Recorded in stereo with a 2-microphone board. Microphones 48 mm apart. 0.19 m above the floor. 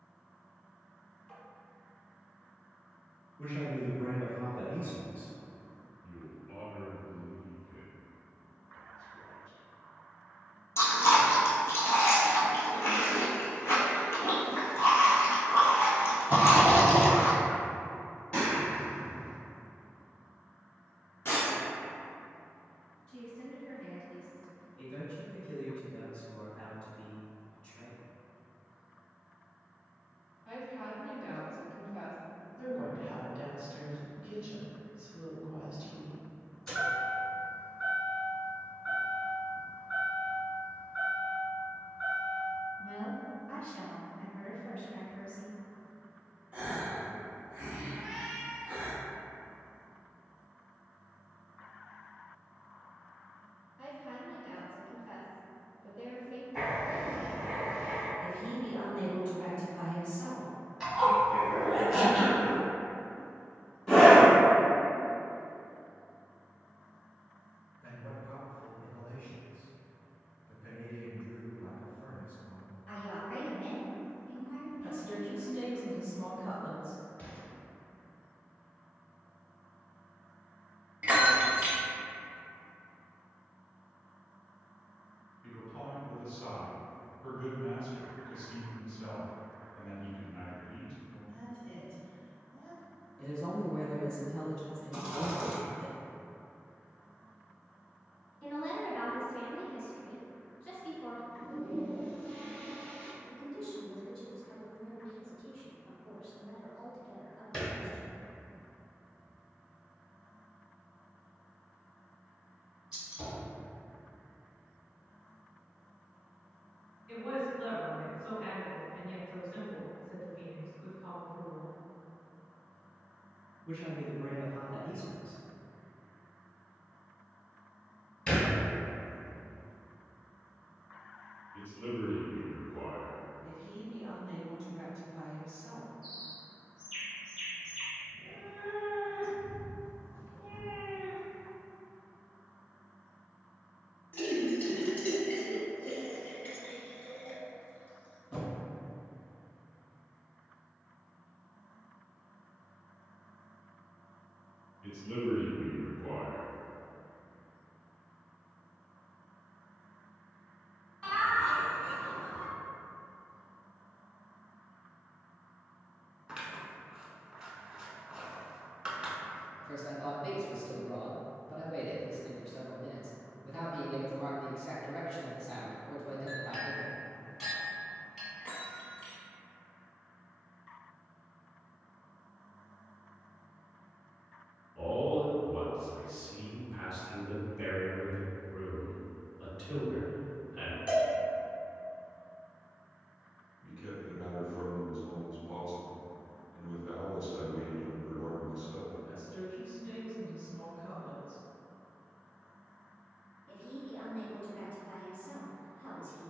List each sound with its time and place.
1.3 s tapping: 15° left (ahead or behind), 1.5 m
3.4 s a man speaking: 40° left (ahead or behind), 1.4 m
6.0 s a man speaking: 15° left (ahead or behind), 1.9 m
10.8 s chewing: 65° left (ahead or behind), 0.8 m
16.3 s a rattle: 40° right (ahead or behind), 0.9 m
18.3 s a clap: 25° left (ahead or behind), 1.2 m
21.2 s breaking glass: 55° left (ahead or behind), 1.2 m
23.1 s a woman speaking: 20° left (ahead or behind), 1.3 m
24.8 s a man speaking: 25° left (ahead or behind), 1.0 m
30.4 s a woman speaking: 5° right (ahead or behind), 1.1 m
32.6 s a woman speaking: 20° right (ahead or behind), 1.2 m
36.7 s a chime: 10° left (ahead or behind), 2.0 m
42.8 s a woman speaking: 20° left (ahead or behind), 1.8 m
46.5 s a gasp: 20° right (ahead or behind), 1.4 m
47.9 s a cat meowing: 10° right (ahead or behind), 0.9 m
53.8 s a woman speaking: 20° right (ahead or behind), 1.0 m
56.5 s writing: 5° left (ahead or behind), 1.6 m
58.2 s a woman speaking: 25° left (ahead or behind), 1.8 m
60.8 s a zipper: 5° right (ahead or behind), 0.8 m
63.9 s a scream: 15° left (ahead or behind), 1.6 m
67.8 s a man speaking: 45° left (ahead or behind), 1.7 m
72.9 s a woman speaking: 15° left (ahead or behind), 1.9 m
74.8 s a woman speaking: 30° right (ahead or behind), 1.3 m
77.2 s an explosion: 35° left (ahead or behind), 1.9 m
81.0 s a bell: 30° right (ahead or behind), 0.7 m
85.4 s a man speaking: 20° left (ahead or behind), 1.3 m
91.3 s a woman speaking: 15° left (ahead or behind), 1.4 m
93.2 s a woman speaking: 15° left (ahead or behind), 1.1 m
94.9 s a rattle: 15° right (ahead or behind), 0.9 m
98.4 s a woman speaking: 15° left (ahead or behind), 1.1 m
101.3 s a toilet flushing: 35° left (ahead or behind), 1.1 m
103.2 s a woman speaking: 5° left (ahead or behind), 1.4 m
107.5 s a thud: 15° left (ahead or behind), 0.7 m
112.9 s a gunshot: 10° right (ahead or behind), 1.7 m
117.1 s a woman speaking: 5° right (ahead or behind), 1.5 m
123.7 s a man speaking: 20° left (ahead or behind), 1.4 m
128.3 s a thud: 20° left (ahead or behind), 1.4 m
131.5 s a man speaking: 30° left (ahead or behind), 1.7 m
133.4 s a woman speaking: 10° left (ahead or behind), 1.6 m
136.0 s a bird: 10° right (ahead or behind), 1.2 m
138.1 s a cat meowing: 55° right (ahead or behind), 0.8 m
144.1 s a splash: 40° left (ahead or behind), 0.6 m
148.3 s a whoosh: 10° right (ahead or behind), 1.7 m
154.8 s a man speaking: 15° left (ahead or behind), 1.8 m
161.0 s laughter: 15° left (ahead or behind), 2.0 m
166.3 s scissors: 15° right (ahead or behind), 0.5 m
169.6 s a man speaking: 10° left (ahead or behind), 1.2 m
176.3 s a clink: centre (ahead or behind), 1.3 m
178.4 s a bell: 30° left (ahead or behind), 0.6 m
184.8 s a man speaking: centre (ahead or behind), 1.4 m
190.9 s a cowbell: 20° right (ahead or behind), 1.1 m
193.6 s a man speaking: 10° right (ahead or behind), 1.0 m
199.0 s a woman speaking: 35° left (ahead or behind), 1.8 m
203.5 s a woman speaking: 30° left (ahead or behind), 1.2 m